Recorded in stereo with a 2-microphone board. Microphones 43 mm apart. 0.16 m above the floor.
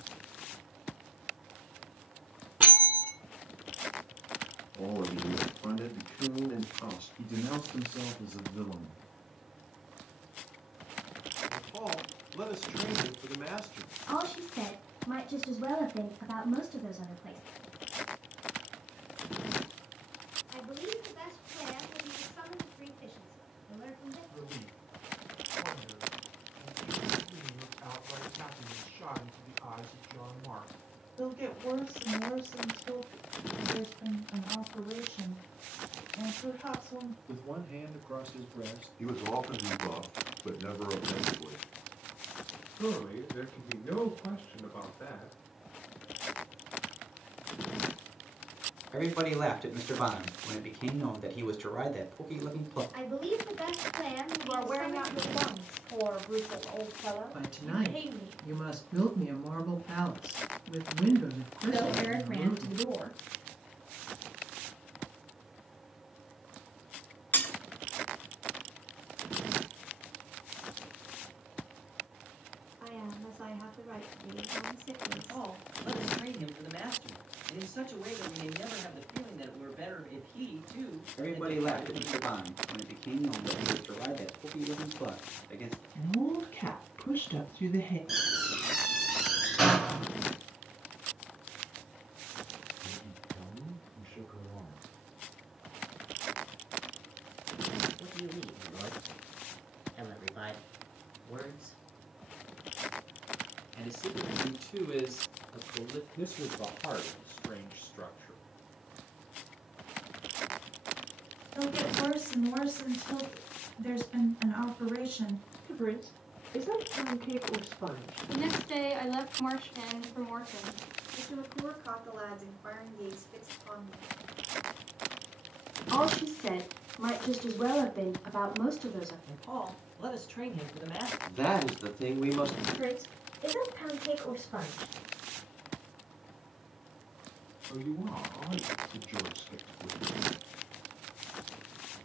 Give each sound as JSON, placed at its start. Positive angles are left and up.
{"t": 2.6, "sound": "a bell", "side_deg": -35, "distance_m": 1.2}
{"t": 4.8, "sound": "a man speaking", "side_deg": 30, "distance_m": 1.8}
{"t": 7.2, "sound": "a man speaking", "side_deg": -25, "distance_m": 1.2}
{"t": 11.5, "sound": "a man speaking", "side_deg": -10, "distance_m": 1.2}
{"t": 14.1, "sound": "a woman speaking", "side_deg": -15, "distance_m": 1.1}
{"t": 20.5, "sound": "a woman speaking", "side_deg": -15, "distance_m": 1.6}
{"t": 24.3, "sound": "a man speaking", "side_deg": -35, "distance_m": 2.0}
{"t": 31.2, "sound": "a woman speaking", "side_deg": -30, "distance_m": 1.6}
{"t": 37.3, "sound": "a man speaking", "side_deg": -30, "distance_m": 1.2}
{"t": 39.0, "sound": "a man speaking", "side_deg": 10, "distance_m": 1.3}
{"t": 42.8, "sound": "a man speaking", "side_deg": 35, "distance_m": 1.6}
{"t": 48.9, "sound": "a man speaking", "side_deg": 0, "distance_m": 1.0}
{"t": 52.9, "sound": "a woman speaking", "side_deg": -25, "distance_m": 1.8}
{"t": 54.4, "sound": "a woman speaking", "side_deg": 5, "distance_m": 1.4}
{"t": 57.3, "sound": "a woman speaking", "side_deg": -15, "distance_m": 2.0}
{"t": 61.7, "sound": "a woman speaking", "side_deg": 5, "distance_m": 2.5}
{"t": 67.3, "sound": "breaking glass", "side_deg": 45, "distance_m": 0.7}
{"t": 72.8, "sound": "a woman speaking", "side_deg": -15, "distance_m": 1.2}
{"t": 75.1, "sound": "a man speaking", "side_deg": -50, "distance_m": 2.5}
{"t": 81.2, "sound": "a man speaking", "side_deg": 25, "distance_m": 1.3}
{"t": 86.0, "sound": "a woman speaking", "side_deg": 45, "distance_m": 2.0}
{"t": 88.1, "sound": "a door slam", "side_deg": -5, "distance_m": 1.5}
{"t": 92.8, "sound": "a man speaking", "side_deg": 15, "distance_m": 2.0}
{"t": 98.0, "sound": "a man speaking", "side_deg": -20, "distance_m": 1.7}
{"t": 103.8, "sound": "a man speaking", "side_deg": -5, "distance_m": 1.5}
{"t": 106.2, "sound": "a man speaking", "side_deg": 40, "distance_m": 1.5}
{"t": 111.5, "sound": "a woman speaking", "side_deg": -35, "distance_m": 2.5}
{"t": 115.6, "sound": "a woman speaking", "side_deg": -5, "distance_m": 1.4}
{"t": 118.3, "sound": "a woman speaking", "side_deg": 15, "distance_m": 1.0}
{"t": 121.1, "sound": "a woman speaking", "side_deg": -20, "distance_m": 2.0}
{"t": 125.9, "sound": "a woman speaking", "side_deg": 15, "distance_m": 1.0}
{"t": 129.3, "sound": "a man speaking", "side_deg": 10, "distance_m": 1.3}
{"t": 131.3, "sound": "a man speaking", "side_deg": 20, "distance_m": 1.2}
{"t": 132.7, "sound": "a woman speaking", "side_deg": -60, "distance_m": 2.5}
{"t": 137.7, "sound": "a woman speaking", "side_deg": -15, "distance_m": 1.3}